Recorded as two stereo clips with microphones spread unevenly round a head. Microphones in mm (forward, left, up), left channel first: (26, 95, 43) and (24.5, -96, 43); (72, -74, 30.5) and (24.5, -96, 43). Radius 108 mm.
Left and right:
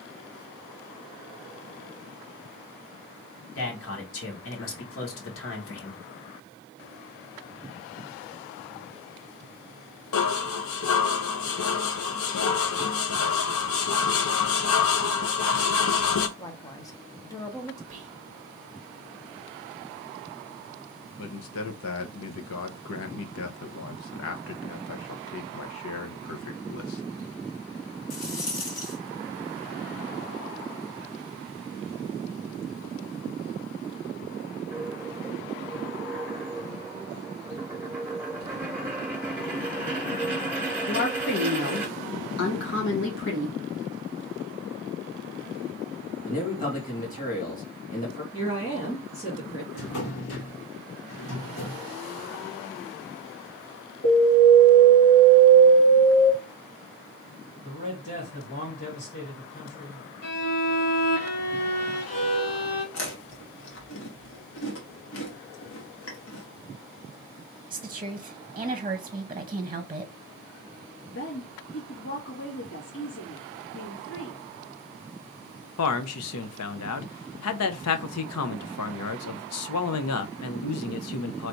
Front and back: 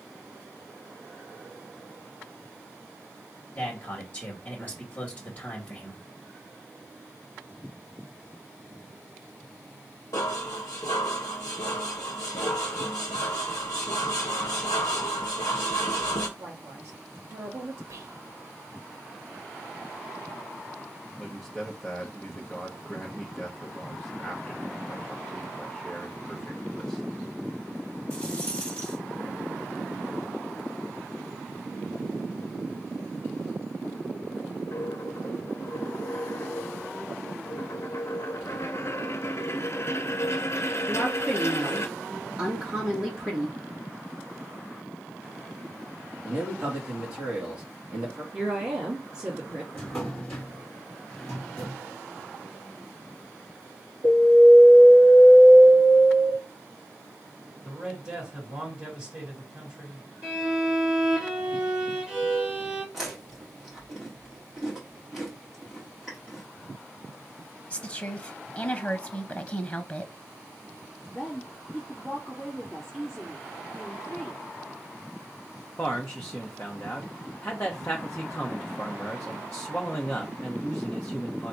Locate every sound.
3.5 s a man speaking: 90° left, 1.7 m
10.1 s dishes clattering: 75° left, 0.7 m
16.4 s a woman speaking: 160° left, 0.9 m
17.9 s whispering: 135° right, 1.1 m
21.2 s a man speaking: 110° left, 0.8 m
28.1 s a rattle: 85° left, 2 m
34.7 s a dropped coin: 10° right, 1.2 m
40.9 s a woman speaking: 120° left, 1.2 m
46.2 s a man speaking: 140° left, 1.8 m
48.3 s a woman speaking: 145° left, 2 m
49.7 s a drawer: 105° left, 1.9 m
54.0 s an alarm: 140° left, 2 m
57.6 s a man speaking: 135° left, 2.5 m
60.2 s a violin: 140° left, 2 m
62.9 s chewing: 120° left, 1.4 m
67.7 s a woman speaking: 25° right, 0.8 m
71.1 s a woman speaking: 110° left, 1.8 m
75.8 s a man speaking: 100° left, 0.6 m